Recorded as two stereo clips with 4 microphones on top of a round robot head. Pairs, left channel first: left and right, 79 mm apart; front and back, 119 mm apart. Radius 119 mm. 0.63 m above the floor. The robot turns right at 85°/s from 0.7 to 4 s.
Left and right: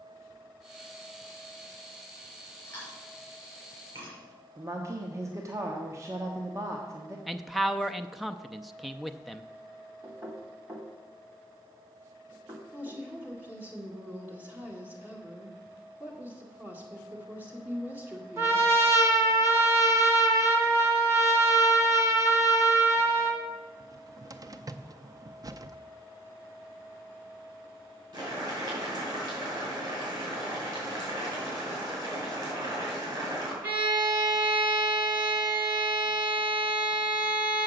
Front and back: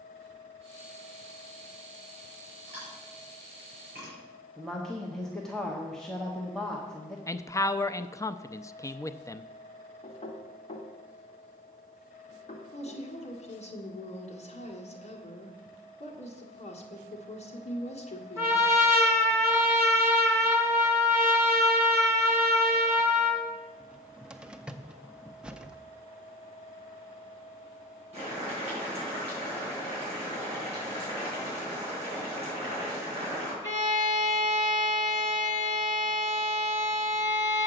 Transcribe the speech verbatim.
The monkey and his guitar were shut up in the box, and Victor... And power and confidence came with them. While she had her place in the world as high as ever, what was the prospect before Sidney Westerfield?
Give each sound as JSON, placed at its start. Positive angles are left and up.
{"t": 2.7, "sound": "chewing", "azimuth_deg": 150, "distance_m": 5.5}
{"t": 4.6, "sound": "a woman speaking", "azimuth_deg": -85, "distance_m": 1.2}
{"t": 7.3, "sound": "a man speaking", "azimuth_deg": 0, "distance_m": 0.5}
{"t": 10.0, "sound": "knocking", "azimuth_deg": -35, "distance_m": 1.3}
{"t": 12.7, "sound": "a woman speaking", "azimuth_deg": -20, "distance_m": 1.6}
{"t": 18.4, "sound": "a trumpet", "azimuth_deg": -125, "distance_m": 1.4}
{"t": 23.8, "sound": "a cupboard door", "azimuth_deg": -100, "distance_m": 0.6}
{"t": 28.1, "sound": "boiling", "azimuth_deg": -110, "distance_m": 5.0}
{"t": 33.6, "sound": "a violin", "azimuth_deg": -110, "distance_m": 2.5}